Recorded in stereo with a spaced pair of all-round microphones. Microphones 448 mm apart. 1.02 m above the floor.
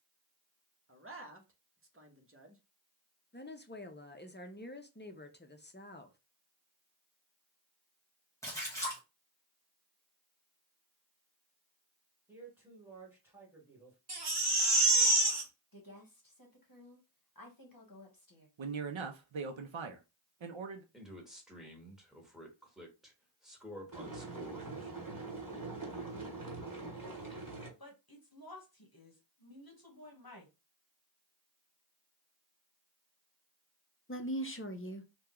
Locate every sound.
0.9 s a man speaking: 30° right (ahead or behind), 0.8 m
3.3 s a woman speaking: 25° left (ahead or behind), 0.5 m
8.4 s a splash: 5° left (ahead or behind), 1.2 m
12.3 s a man speaking: 5° right (ahead or behind), 1.9 m
14.1 s a baby crying: 55° right (ahead or behind), 0.9 m
15.7 s a woman speaking: 45° left (ahead or behind), 1.3 m
18.6 s a man speaking: 80° right, 0.5 m
20.9 s a man speaking: centre (ahead or behind), 1.1 m
23.9 s boiling: 45° right (ahead or behind), 1.4 m
27.8 s a woman speaking: 50° left (ahead or behind), 1.2 m
34.1 s a woman speaking: 30° left (ahead or behind), 0.6 m